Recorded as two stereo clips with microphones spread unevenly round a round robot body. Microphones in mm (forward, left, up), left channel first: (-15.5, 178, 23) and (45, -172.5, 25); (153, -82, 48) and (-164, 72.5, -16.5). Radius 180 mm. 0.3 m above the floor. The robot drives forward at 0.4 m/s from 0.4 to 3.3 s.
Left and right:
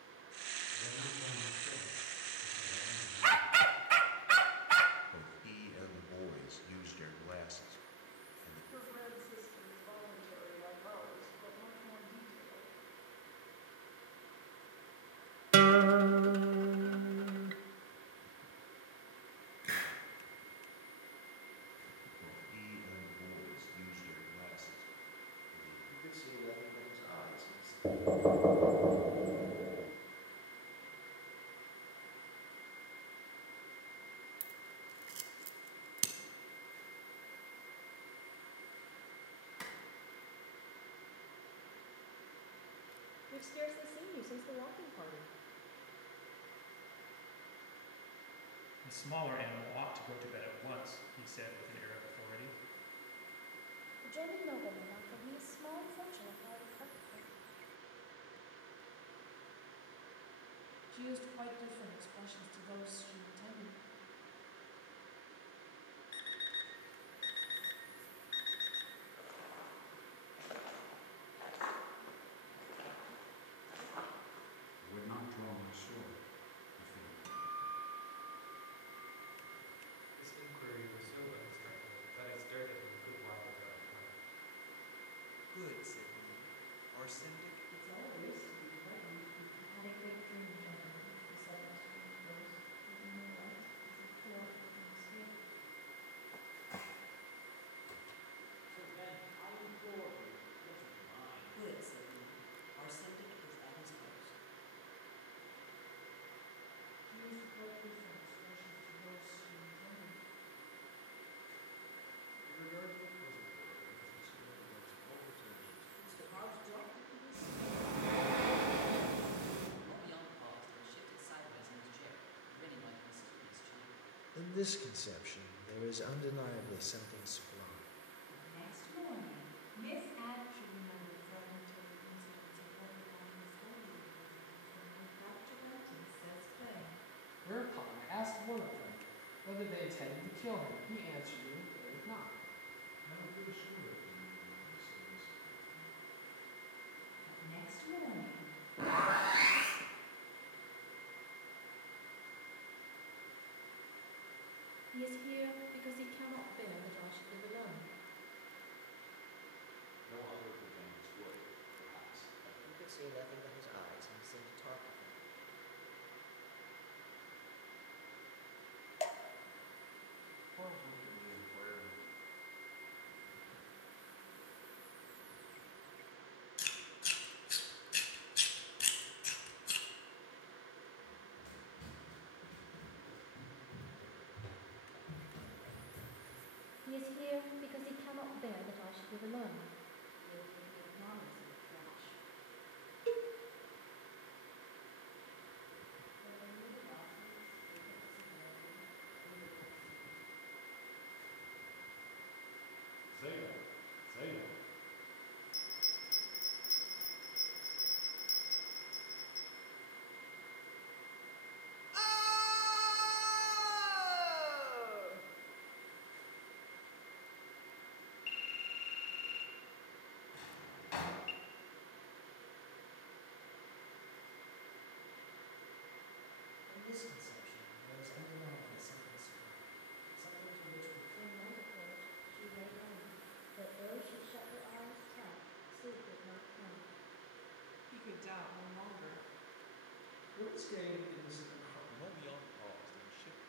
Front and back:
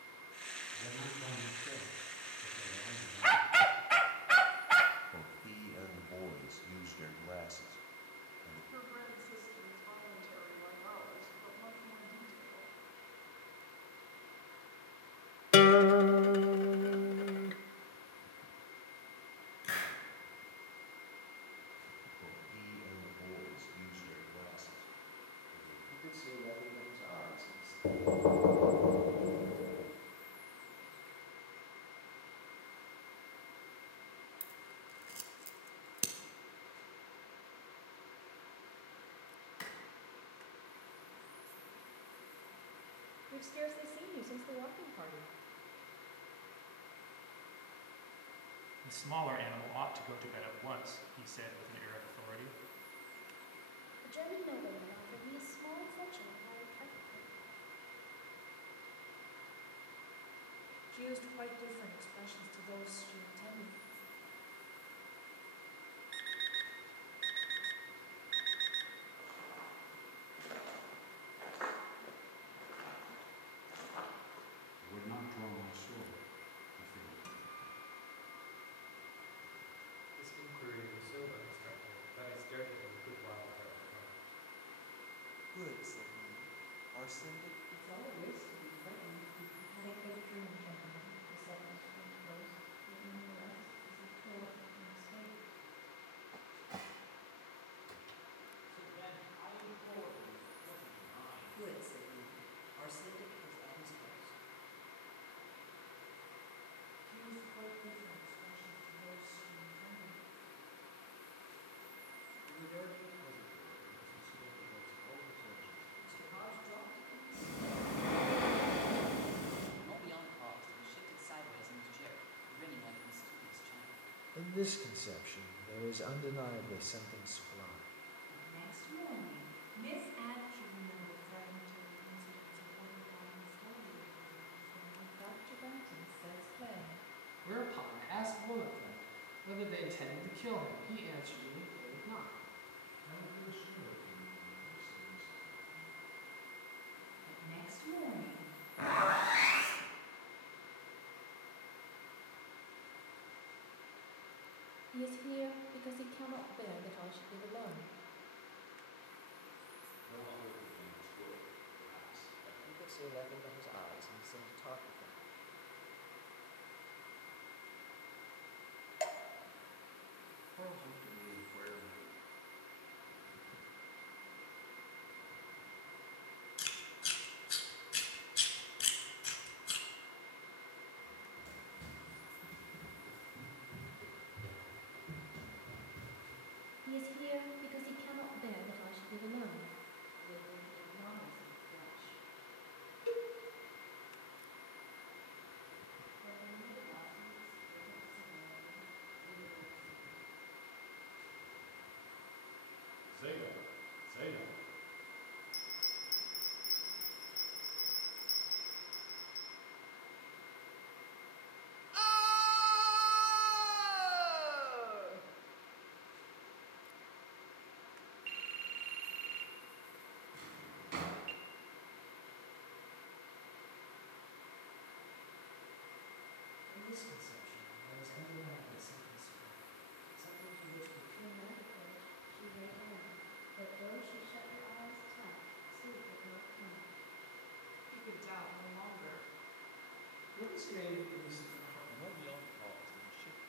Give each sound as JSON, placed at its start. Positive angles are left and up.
{"t": 0.7, "sound": "a man speaking", "azimuth_deg": 50, "distance_m": 2.0}
{"t": 3.2, "sound": "a dog barking", "azimuth_deg": -120, "distance_m": 0.6}
{"t": 5.1, "sound": "a man speaking", "azimuth_deg": 65, "distance_m": 1.2}
{"t": 8.7, "sound": "a woman speaking", "azimuth_deg": 180, "distance_m": 3.0}
{"t": 15.5, "sound": "a guitar", "azimuth_deg": -35, "distance_m": 0.7}
{"t": 19.6, "sound": "a hiss", "azimuth_deg": -15, "distance_m": 3.0}
{"t": 22.2, "sound": "a man speaking", "azimuth_deg": -15, "distance_m": 2.5}
{"t": 25.9, "sound": "a man speaking", "azimuth_deg": 40, "distance_m": 4.5}
{"t": 27.8, "sound": "knocking", "azimuth_deg": 0, "distance_m": 0.7}
{"t": 34.4, "sound": "scissors", "azimuth_deg": -125, "distance_m": 0.9}
{"t": 39.6, "sound": "a clap", "azimuth_deg": 10, "distance_m": 3.0}
{"t": 43.3, "sound": "a woman speaking", "azimuth_deg": 160, "distance_m": 0.9}
{"t": 48.8, "sound": "a man speaking", "azimuth_deg": 160, "distance_m": 1.9}
{"t": 54.0, "sound": "a woman speaking", "azimuth_deg": 0, "distance_m": 1.6}
{"t": 60.9, "sound": "a woman speaking", "azimuth_deg": -5, "distance_m": 2.0}
{"t": 66.1, "sound": "an alarm clock", "azimuth_deg": 150, "distance_m": 0.7}
{"t": 69.2, "sound": "footsteps", "azimuth_deg": 110, "distance_m": 5.0}
{"t": 74.8, "sound": "a man speaking", "azimuth_deg": 45, "distance_m": 3.0}
{"t": 77.2, "sound": "a guitar", "azimuth_deg": -75, "distance_m": 1.6}
{"t": 80.2, "sound": "a man speaking", "azimuth_deg": -75, "distance_m": 3.0}
{"t": 85.5, "sound": "a woman speaking", "azimuth_deg": 65, "distance_m": 1.4}
{"t": 87.7, "sound": "a woman speaking", "azimuth_deg": 35, "distance_m": 3.5}
{"t": 89.5, "sound": "a woman speaking", "azimuth_deg": 30, "distance_m": 4.0}
{"t": 96.3, "sound": "a cupboard door", "azimuth_deg": 170, "distance_m": 0.6}
{"t": 98.7, "sound": "a man speaking", "azimuth_deg": 10, "distance_m": 6.5}
{"t": 101.5, "sound": "a woman speaking", "azimuth_deg": 30, "distance_m": 3.0}
{"t": 107.1, "sound": "a woman speaking", "azimuth_deg": 155, "distance_m": 2.5}
{"t": 112.5, "sound": "a man speaking", "azimuth_deg": 40, "distance_m": 3.5}
{"t": 116.0, "sound": "a woman speaking", "azimuth_deg": 15, "distance_m": 3.5}
{"t": 117.3, "sound": "breathing", "azimuth_deg": -70, "distance_m": 2.5}
{"t": 119.8, "sound": "a man speaking", "azimuth_deg": -125, "distance_m": 2.5}
{"t": 124.3, "sound": "a man speaking", "azimuth_deg": 75, "distance_m": 1.0}
{"t": 128.3, "sound": "a woman speaking", "azimuth_deg": 180, "distance_m": 3.5}
{"t": 130.5, "sound": "a woman speaking", "azimuth_deg": 135, "distance_m": 3.0}
{"t": 135.2, "sound": "a woman speaking", "azimuth_deg": 80, "distance_m": 1.5}
{"t": 137.4, "sound": "a man speaking", "azimuth_deg": 180, "distance_m": 2.5}
{"t": 143.1, "sound": "a man speaking", "azimuth_deg": 35, "distance_m": 5.5}
{"t": 147.3, "sound": "a woman speaking", "azimuth_deg": 140, "distance_m": 5.5}
{"t": 148.8, "sound": "a zipper", "azimuth_deg": 0, "distance_m": 2.5}
{"t": 154.9, "sound": "a woman speaking", "azimuth_deg": -110, "distance_m": 1.6}
{"t": 160.1, "sound": "a man speaking", "azimuth_deg": -5, "distance_m": 6.5}
{"t": 162.7, "sound": "a man speaking", "azimuth_deg": -110, "distance_m": 1.1}
{"t": 169.0, "sound": "dripping", "azimuth_deg": 40, "distance_m": 0.8}
{"t": 170.6, "sound": "a man speaking", "azimuth_deg": -150, "distance_m": 1.8}
{"t": 176.6, "sound": "chewing", "azimuth_deg": 35, "distance_m": 1.2}
{"t": 181.0, "sound": "running footsteps", "azimuth_deg": 90, "distance_m": 6.0}
{"t": 186.9, "sound": "a woman speaking", "azimuth_deg": -170, "distance_m": 1.2}
{"t": 190.2, "sound": "a woman speaking", "azimuth_deg": -10, "distance_m": 5.0}
{"t": 193.1, "sound": "a cowbell", "azimuth_deg": -75, "distance_m": 1.3}
{"t": 196.2, "sound": "a woman speaking", "azimuth_deg": 115, "distance_m": 4.5}
{"t": 203.1, "sound": "a man speaking", "azimuth_deg": 140, "distance_m": 4.0}
{"t": 205.5, "sound": "a bell", "azimuth_deg": 25, "distance_m": 3.5}
{"t": 211.9, "sound": "a scream", "azimuth_deg": -155, "distance_m": 1.0}
{"t": 218.3, "sound": "a phone ringing", "azimuth_deg": 145, "distance_m": 1.4}
{"t": 220.3, "sound": "a drawer", "azimuth_deg": 90, "distance_m": 1.4}
{"t": 226.7, "sound": "a man speaking", "azimuth_deg": -55, "distance_m": 5.0}
{"t": 231.2, "sound": "a woman speaking", "azimuth_deg": 5, "distance_m": 6.0}
{"t": 237.9, "sound": "a woman speaking", "azimuth_deg": -15, "distance_m": 2.5}
{"t": 240.4, "sound": "a man speaking", "azimuth_deg": 35, "distance_m": 4.5}
{"t": 241.9, "sound": "a man speaking", "azimuth_deg": 45, "distance_m": 1.1}